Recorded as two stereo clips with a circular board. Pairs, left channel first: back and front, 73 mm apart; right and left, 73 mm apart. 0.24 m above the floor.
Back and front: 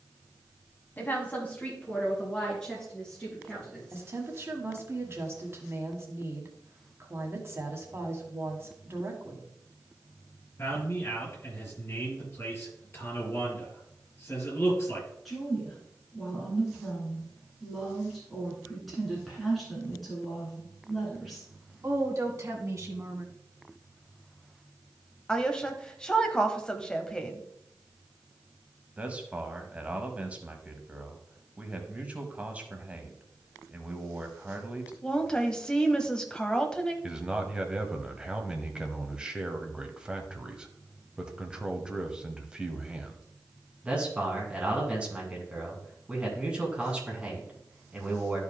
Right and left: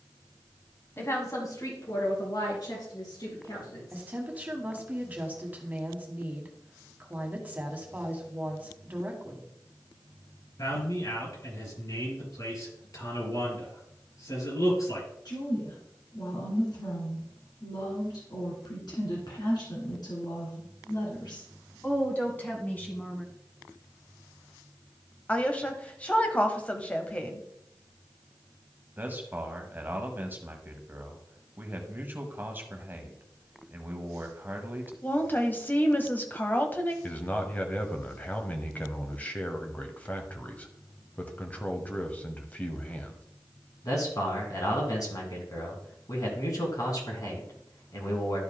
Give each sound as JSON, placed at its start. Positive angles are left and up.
{"t": 1.0, "sound": "a woman speaking", "azimuth_deg": -130, "distance_m": 1.7}
{"t": 3.9, "sound": "a woman speaking", "azimuth_deg": 30, "distance_m": 1.8}
{"t": 10.6, "sound": "a man speaking", "azimuth_deg": -125, "distance_m": 4.0}
{"t": 15.2, "sound": "a woman speaking", "azimuth_deg": -90, "distance_m": 2.5}
{"t": 21.8, "sound": "a woman speaking", "azimuth_deg": -25, "distance_m": 2.0}
{"t": 25.3, "sound": "a woman speaking", "azimuth_deg": -125, "distance_m": 0.9}
{"t": 29.0, "sound": "a man speaking", "azimuth_deg": 55, "distance_m": 1.2}
{"t": 35.0, "sound": "a woman speaking", "azimuth_deg": -115, "distance_m": 1.0}
{"t": 37.0, "sound": "a man speaking", "azimuth_deg": -55, "distance_m": 1.0}
{"t": 43.8, "sound": "a man speaking", "azimuth_deg": -70, "distance_m": 2.5}